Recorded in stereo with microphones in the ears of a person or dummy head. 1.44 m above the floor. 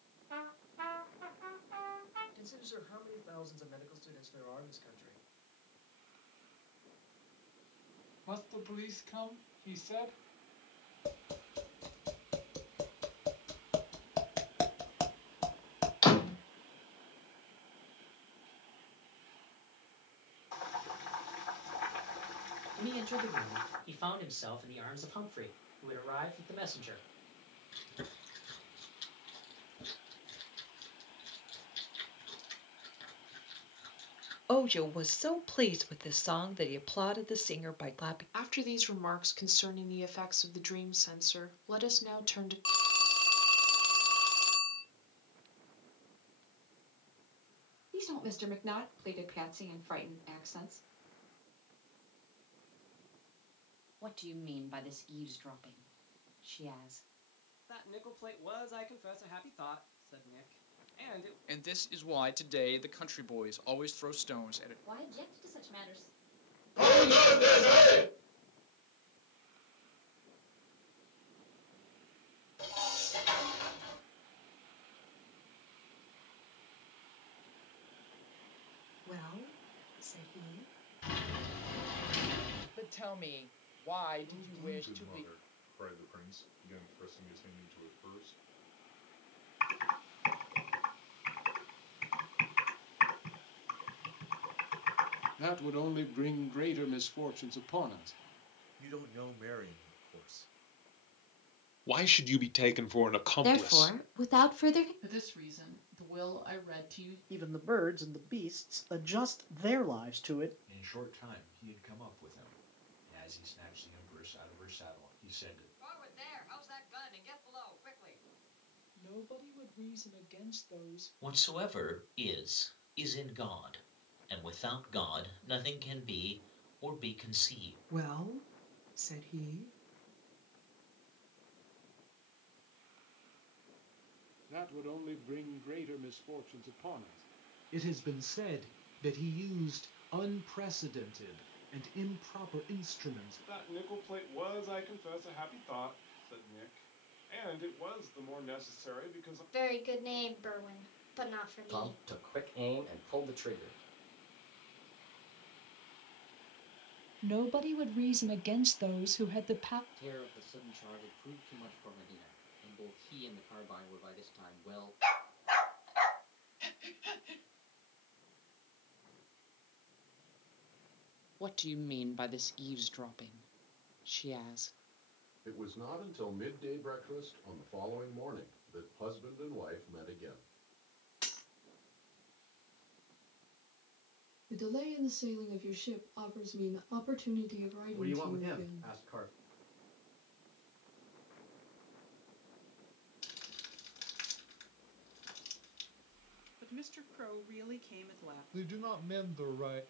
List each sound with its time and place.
0.3 s a trumpet: 50° right (ahead or behind), 3.5 m
2.4 s a man speaking: 80° left, 2.5 m
8.2 s a man speaking: 45° left (ahead or behind), 3.5 m
11.1 s tapping: 20° left (ahead or behind), 0.9 m
16.0 s a door slam: 20° left (ahead or behind), 0.7 m
20.5 s boiling: 60° left (ahead or behind), 3.5 m
22.8 s a man speaking: 25° right (ahead or behind), 1.6 m
27.7 s chewing: 30° left (ahead or behind), 3 m
34.5 s a woman speaking: 5° left (ahead or behind), 0.6 m
38.3 s a woman speaking: 70° left (ahead or behind), 1.2 m
42.6 s a phone ringing: 25° left (ahead or behind), 0.6 m
47.9 s a woman speaking: 15° right (ahead or behind), 2.5 m
54.0 s a woman speaking: centre (ahead or behind), 1.6 m
57.7 s a man speaking: 60° left (ahead or behind), 0.8 m
61.5 s a man speaking: 75° left (ahead or behind), 0.5 m
64.8 s a woman speaking: 15° right (ahead or behind), 2.5 m
66.8 s a shout: 75° left (ahead or behind), 1.8 m
72.6 s dishes clattering: 35° left (ahead or behind), 4 m
79.0 s a woman speaking: 60° left (ahead or behind), 3.5 m
81.0 s a sliding door: 50° left (ahead or behind), 4 m
82.8 s a woman speaking: 10° left (ahead or behind), 0.8 m
84.2 s a man speaking: 45° left (ahead or behind), 2.5 m
89.6 s typing on a keyboard: 60° left (ahead or behind), 4.5 m
95.4 s a man speaking: 65° left (ahead or behind), 1.0 m
98.8 s a man speaking: 60° right (ahead or behind), 0.8 m
101.9 s a man speaking: 35° left (ahead or behind), 0.5 m
103.4 s a woman speaking: 75° left (ahead or behind), 0.8 m
105.0 s a woman speaking: 45° right (ahead or behind), 2 m
107.3 s a man speaking: 10° right (ahead or behind), 0.6 m
110.7 s a man speaking: 15° right (ahead or behind), 2.5 m
115.8 s a woman speaking: 60° left (ahead or behind), 4 m
119.0 s a woman speaking: 60° left (ahead or behind), 2 m
121.2 s a man speaking: 35° left (ahead or behind), 1.7 m
127.9 s a woman speaking: 40° right (ahead or behind), 0.7 m
134.5 s a man speaking: 35° right (ahead or behind), 0.7 m
137.7 s a man speaking: 45° right (ahead or behind), 0.5 m
143.5 s a man speaking: 15° left (ahead or behind), 1.5 m
149.5 s a woman speaking: 55° left (ahead or behind), 2.5 m
151.7 s a man speaking: 30° right (ahead or behind), 2 m
157.2 s a woman speaking: 45° right (ahead or behind), 0.6 m
159.9 s a man speaking: 30° left (ahead or behind), 3 m
165.0 s a dog barking: 45° left (ahead or behind), 3.5 m
166.6 s breathing: 50° left (ahead or behind), 3.5 m
171.4 s a woman speaking: 25° left (ahead or behind), 0.5 m
175.4 s a man speaking: 15° right (ahead or behind), 2 m
181.2 s a dropped coin: 25° left (ahead or behind), 1.0 m
184.5 s a woman speaking: 50° right (ahead or behind), 2.5 m
187.9 s a man speaking: 15° right (ahead or behind), 2.5 m
193.2 s crumpling: 40° left (ahead or behind), 3.5 m
196.6 s a woman speaking: 55° right (ahead or behind), 0.7 m
198.5 s a man speaking: 50° right (ahead or behind), 0.5 m